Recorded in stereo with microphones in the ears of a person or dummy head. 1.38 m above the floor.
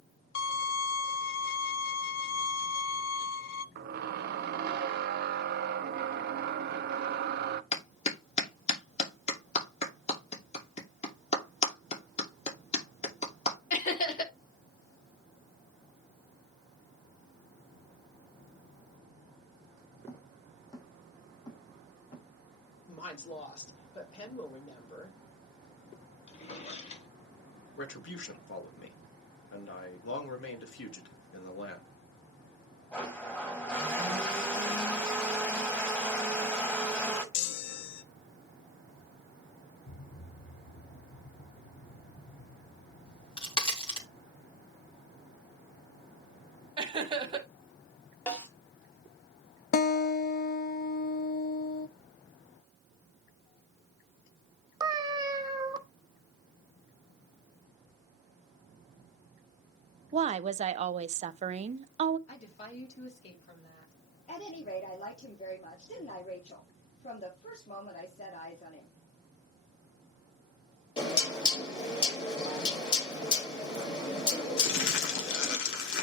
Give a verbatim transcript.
Mine's lost, but Pen will remember. Retribution followed me, and I long remained a fugitive in the land. Why was I always suffering? Oh, I defy you to escape from that. At any rate, I liked him very much, didn't I, Rachel? From the first moment I set eyes on him.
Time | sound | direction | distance
0.3 | a violin | 50° left (ahead or behind) | 0.6 m
3.8 | a squeak | 55° right (ahead or behind) | 0.7 m
7.7 | a clap | 40° left (ahead or behind) | 2.5 m
13.7 | laughter | 50° left (ahead or behind) | 2.5 m
20.1 | footsteps | 20° left (ahead or behind) | 3 m
22.9 | a woman speaking | 35° left (ahead or behind) | 3.5 m
26.3 | a drawer | 40° left (ahead or behind) | 2.5 m
27.8 | a man speaking | 65° left (ahead or behind) | 2.5 m
32.9 | a blender | 10° left (ahead or behind) | 4.5 m
37.3 | a chime | 60° left (ahead or behind) | 0.8 m
39.9 | an explosion | 40° left (ahead or behind) | 0.6 m
43.0 | a crack | 30° left (ahead or behind) | 2 m
46.8 | laughter | 30° right (ahead or behind) | 2 m
48.3 | a snare drum | 5° left (ahead or behind) | 3 m
49.7 | a guitar | 55° left (ahead or behind) | 0.6 m
54.8 | a cat meowing | 20° right (ahead or behind) | 1.1 m
60.1 | a woman speaking | 40° right (ahead or behind) | 0.5 m
62.3 | a woman speaking | 35° left (ahead or behind) | 3.5 m
64.3 | a woman speaking | 40° left (ahead or behind) | 2.5 m
71.0 | knocking | 30° left (ahead or behind) | 5 m
74.6 | crumpling | 75° left (ahead or behind) | 1.8 m